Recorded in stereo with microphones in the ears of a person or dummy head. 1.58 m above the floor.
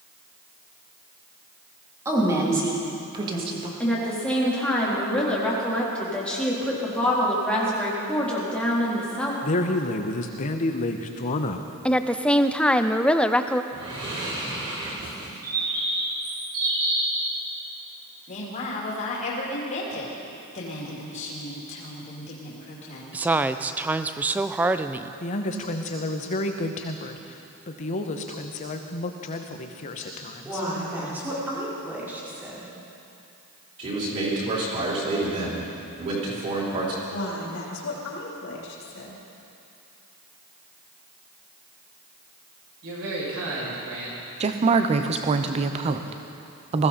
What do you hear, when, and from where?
2.0 s a woman speaking: 15° right (ahead or behind), 3.5 m; by 3.7 s 35° right (ahead or behind), 2.5 m
3.8 s a woman speaking: 5° left (ahead or behind), 4 m
9.4 s a man speaking: 35° left (ahead or behind), 0.9 m
11.8 s a woman speaking: 5° left (ahead or behind), 0.5 m
13.7 s breathing: 20° right (ahead or behind), 1.3 m
15.4 s a bird: 45° right (ahead or behind), 4 m
18.3 s a woman speaking: 40° left (ahead or behind), 2.5 m
23.1 s a woman speaking: 10° right (ahead or behind), 0.6 m
25.2 s a woman speaking: 35° left (ahead or behind), 1.1 m
30.4 s a woman speaking: 10° right (ahead or behind), 5 m
33.8 s a man speaking: 35° right (ahead or behind), 4.5 m
37.1 s a woman speaking: 70° left (ahead or behind), 3.5 m
42.8 s a man speaking: 85° right, 7.5 m
44.4 s a woman speaking: 30° right (ahead or behind), 0.9 m